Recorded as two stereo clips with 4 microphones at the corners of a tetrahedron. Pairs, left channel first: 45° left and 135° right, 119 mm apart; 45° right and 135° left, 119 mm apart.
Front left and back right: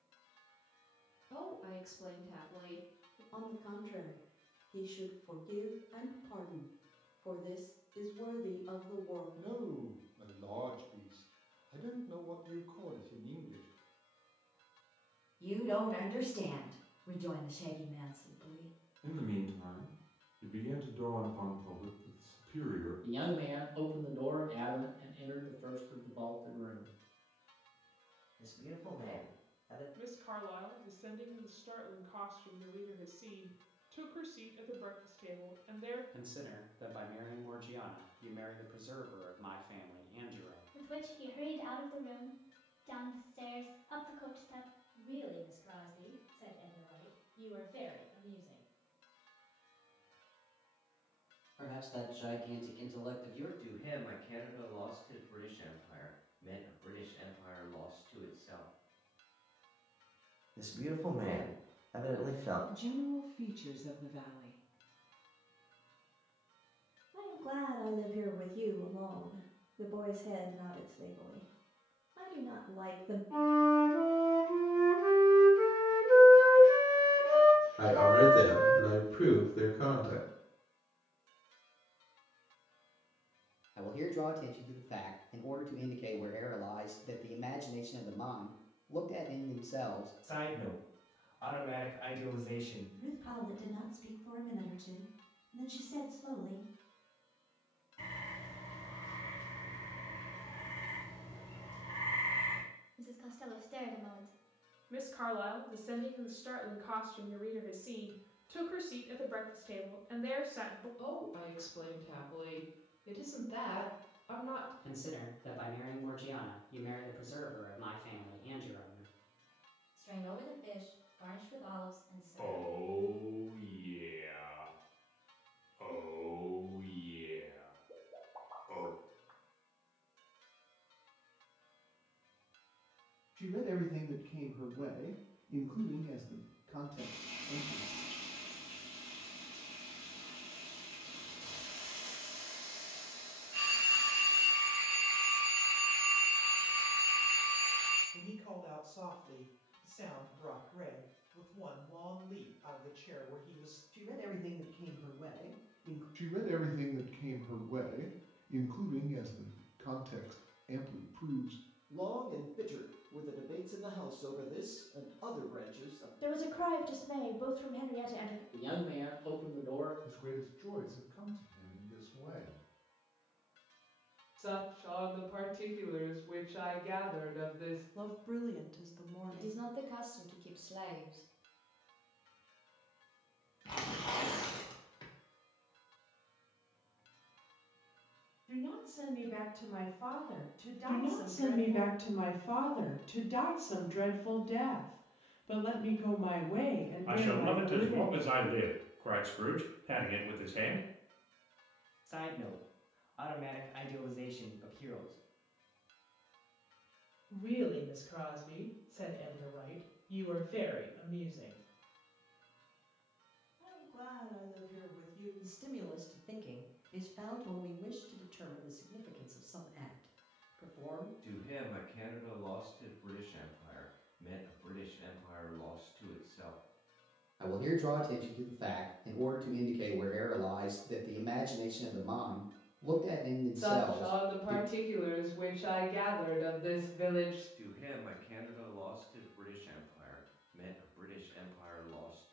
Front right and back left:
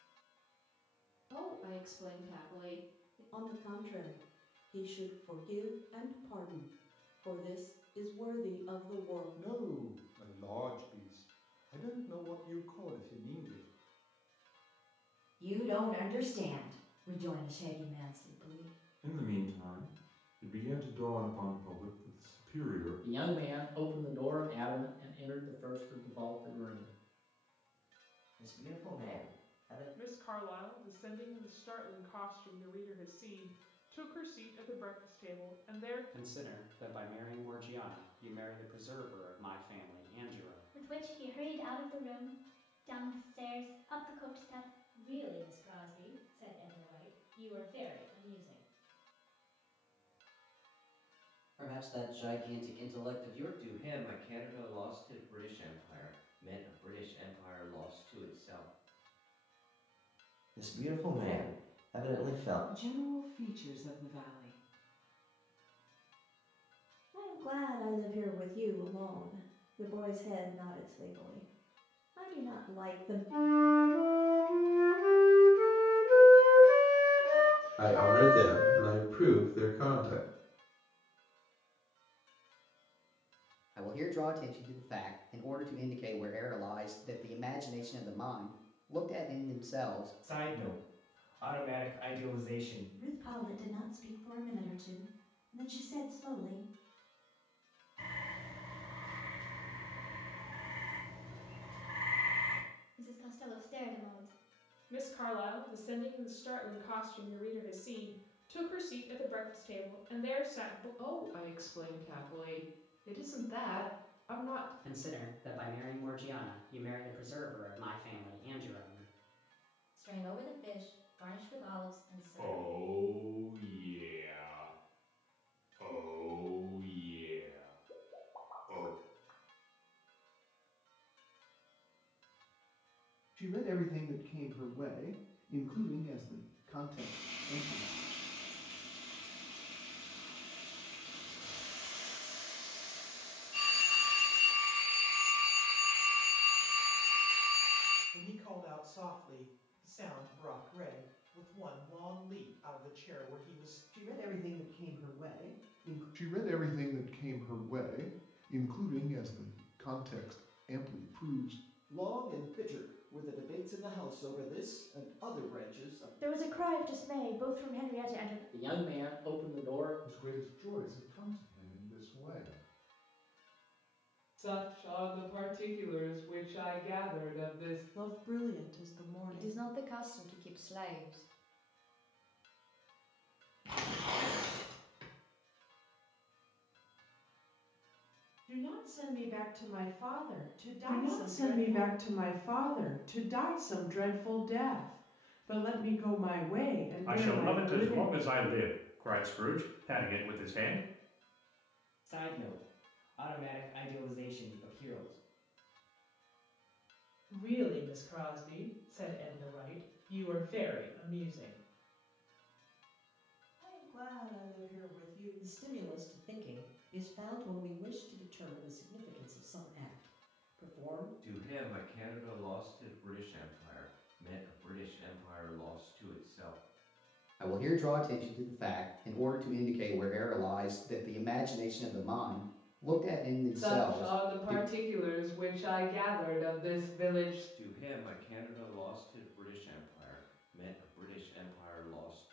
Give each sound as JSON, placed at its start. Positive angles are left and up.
{"t": 1.3, "sound": "a woman speaking", "azimuth_deg": 100, "distance_m": 0.7}
{"t": 3.3, "sound": "a woman speaking", "azimuth_deg": -10, "distance_m": 0.7}
{"t": 9.4, "sound": "a man speaking", "azimuth_deg": -105, "distance_m": 0.6}
{"t": 15.4, "sound": "a woman speaking", "azimuth_deg": 115, "distance_m": 1.0}
{"t": 19.0, "sound": "a man speaking", "azimuth_deg": -165, "distance_m": 0.9}
{"t": 23.0, "sound": "a man speaking", "azimuth_deg": -155, "distance_m": 0.9}
{"t": 28.4, "sound": "a man speaking", "azimuth_deg": 35, "distance_m": 1.6}
{"t": 30.0, "sound": "a woman speaking", "azimuth_deg": -120, "distance_m": 0.5}
{"t": 36.1, "sound": "a man speaking", "azimuth_deg": 180, "distance_m": 0.6}
{"t": 40.7, "sound": "a woman speaking", "azimuth_deg": 40, "distance_m": 1.1}
{"t": 45.0, "sound": "a woman speaking", "azimuth_deg": 105, "distance_m": 1.2}
{"t": 51.6, "sound": "a man speaking", "azimuth_deg": 95, "distance_m": 1.7}
{"t": 53.6, "sound": "a man speaking", "azimuth_deg": 95, "distance_m": 1.7}
{"t": 60.6, "sound": "a man speaking", "azimuth_deg": 160, "distance_m": 0.6}
{"t": 62.7, "sound": "a woman speaking", "azimuth_deg": 35, "distance_m": 1.6}
{"t": 67.1, "sound": "a woman speaking", "azimuth_deg": -165, "distance_m": 0.5}
{"t": 73.3, "sound": "a flute", "azimuth_deg": -175, "distance_m": 1.6}
{"t": 77.8, "sound": "a man speaking", "azimuth_deg": 30, "distance_m": 1.5}
{"t": 83.8, "sound": "a man speaking", "azimuth_deg": 45, "distance_m": 0.6}
{"t": 90.2, "sound": "a man speaking", "azimuth_deg": 95, "distance_m": 1.6}
{"t": 93.0, "sound": "a woman speaking", "azimuth_deg": 40, "distance_m": 1.6}
{"t": 98.0, "sound": "a bird", "azimuth_deg": 90, "distance_m": 1.9}
{"t": 103.0, "sound": "a woman speaking", "azimuth_deg": -50, "distance_m": 0.7}
{"t": 104.9, "sound": "a woman speaking", "azimuth_deg": -60, "distance_m": 0.7}
{"t": 111.0, "sound": "a woman speaking", "azimuth_deg": 25, "distance_m": 1.0}
{"t": 114.8, "sound": "a man speaking", "azimuth_deg": 50, "distance_m": 0.8}
{"t": 120.0, "sound": "a woman speaking", "azimuth_deg": 25, "distance_m": 1.2}
{"t": 122.4, "sound": "a man speaking", "azimuth_deg": 125, "distance_m": 0.8}
{"t": 127.9, "sound": "a pop", "azimuth_deg": -90, "distance_m": 0.5}
{"t": 133.4, "sound": "a man speaking", "azimuth_deg": -120, "distance_m": 0.8}
{"t": 137.0, "sound": "frying", "azimuth_deg": 65, "distance_m": 1.6}
{"t": 143.5, "sound": "a phone ringing", "azimuth_deg": 70, "distance_m": 1.4}
{"t": 148.1, "sound": "a man speaking", "azimuth_deg": 40, "distance_m": 1.4}
{"t": 153.9, "sound": "a man speaking", "azimuth_deg": -160, "distance_m": 1.0}
{"t": 156.2, "sound": "a man speaking", "azimuth_deg": -140, "distance_m": 0.6}
{"t": 161.9, "sound": "a man speaking", "azimuth_deg": -155, "distance_m": 0.6}
{"t": 166.2, "sound": "a woman speaking", "azimuth_deg": 65, "distance_m": 0.6}
{"t": 168.5, "sound": "a man speaking", "azimuth_deg": 75, "distance_m": 1.1}
{"t": 170.0, "sound": "a man speaking", "azimuth_deg": -20, "distance_m": 0.7}
{"t": 174.4, "sound": "a woman speaking", "azimuth_deg": -70, "distance_m": 0.8}
{"t": 177.9, "sound": "a woman speaking", "azimuth_deg": -35, "distance_m": 0.5}
{"t": 179.3, "sound": "a woman speaking", "azimuth_deg": -145, "distance_m": 0.5}
{"t": 183.7, "sound": "tearing paper", "azimuth_deg": 95, "distance_m": 0.5}
{"t": 188.5, "sound": "a woman speaking", "azimuth_deg": 110, "distance_m": 1.2}
{"t": 190.9, "sound": "a woman speaking", "azimuth_deg": 20, "distance_m": 0.7}
{"t": 197.1, "sound": "a man speaking", "azimuth_deg": -165, "distance_m": 0.6}
{"t": 202.1, "sound": "a man speaking", "azimuth_deg": -45, "distance_m": 0.8}
{"t": 207.3, "sound": "a woman speaking", "azimuth_deg": 40, "distance_m": 1.4}
{"t": 213.6, "sound": "a woman speaking", "azimuth_deg": 35, "distance_m": 1.6}
{"t": 215.4, "sound": "a man speaking", "azimuth_deg": 145, "distance_m": 0.7}
{"t": 221.2, "sound": "a man speaking", "azimuth_deg": 95, "distance_m": 1.7}
{"t": 227.4, "sound": "a man speaking", "azimuth_deg": -125, "distance_m": 0.7}
{"t": 233.6, "sound": "a woman speaking", "azimuth_deg": 85, "distance_m": 1.4}
{"t": 237.6, "sound": "a man speaking", "azimuth_deg": -70, "distance_m": 0.6}